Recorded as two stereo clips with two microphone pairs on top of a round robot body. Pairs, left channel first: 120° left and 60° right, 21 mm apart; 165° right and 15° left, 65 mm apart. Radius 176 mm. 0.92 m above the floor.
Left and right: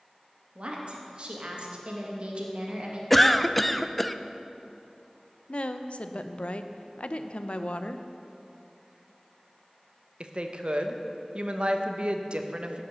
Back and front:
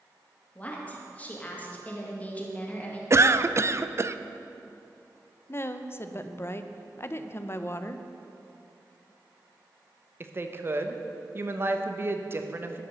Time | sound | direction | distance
0.6 | a woman speaking | 90° right | 2.0 m
3.1 | a cough | 30° left | 0.7 m
5.5 | a woman speaking | 140° left | 0.6 m
10.2 | a woman speaking | 30° right | 1.0 m